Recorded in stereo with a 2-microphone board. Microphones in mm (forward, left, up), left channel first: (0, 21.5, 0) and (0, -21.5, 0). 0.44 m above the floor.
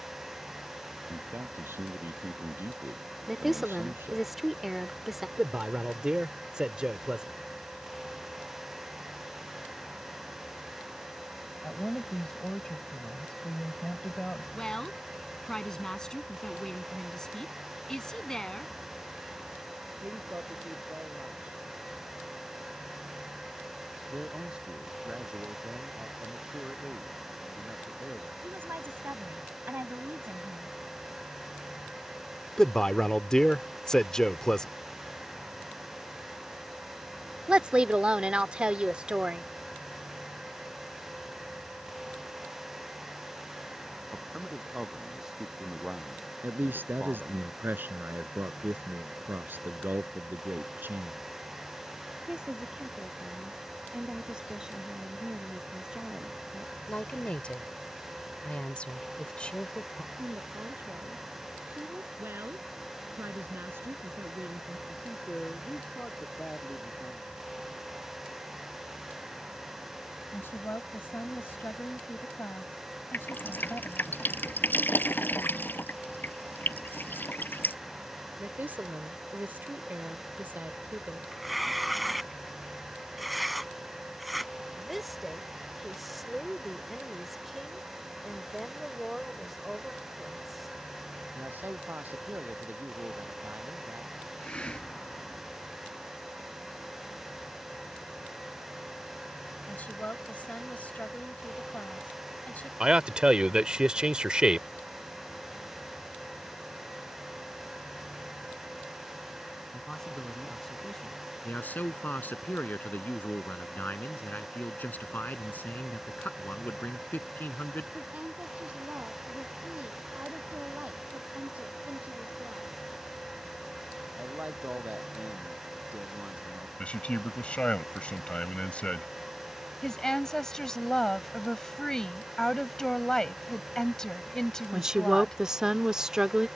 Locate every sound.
1.1 s a man speaking: 70° right (ahead or behind)
3.3 s a woman speaking: 5° right (ahead or behind)
5.4 s a man speaking: 25° right (ahead or behind)
11.6 s a woman speaking: 20° left (ahead or behind)
14.5 s a woman speaking: 15° left (ahead or behind)
20.0 s a woman speaking: 40° right (ahead or behind)
24.1 s a man speaking: 20° right (ahead or behind)
28.4 s a woman speaking: 55° right (ahead or behind)
32.6 s a man speaking: 15° left (ahead or behind)
37.5 s a woman speaking: 25° right (ahead or behind)
44.1 s a man speaking: 15° right (ahead or behind)
46.4 s a man speaking: 55° right (ahead or behind)
52.3 s a woman speaking: 20° right (ahead or behind)
56.9 s a woman speaking: 30° left (ahead or behind)
60.1 s a woman speaking: 55° right (ahead or behind)
62.2 s a woman speaking: 70° right (ahead or behind)
64.9 s a man speaking: 20° left (ahead or behind)
70.3 s a woman speaking: 70° left (ahead or behind)
73.1 s dripping: 55° left (ahead or behind)
78.4 s a woman speaking: 50° right (ahead or behind)
81.3 s tearing paper: centre (ahead or behind)
84.7 s a woman speaking: 5° right (ahead or behind)
91.3 s a man speaking: 50° right (ahead or behind)
94.2 s a hiss: 30° left (ahead or behind)
99.7 s a woman speaking: 40° left (ahead or behind)
102.8 s a man speaking: 25° right (ahead or behind)
109.7 s a man speaking: 15° left (ahead or behind)
111.5 s a man speaking: 50° left (ahead or behind)
117.9 s a woman speaking: 30° right (ahead or behind)
124.2 s a man speaking: 30° right (ahead or behind)
126.8 s a man speaking: 30° left (ahead or behind)
129.8 s a woman speaking: 15° left (ahead or behind)
134.7 s a woman speaking: 20° right (ahead or behind)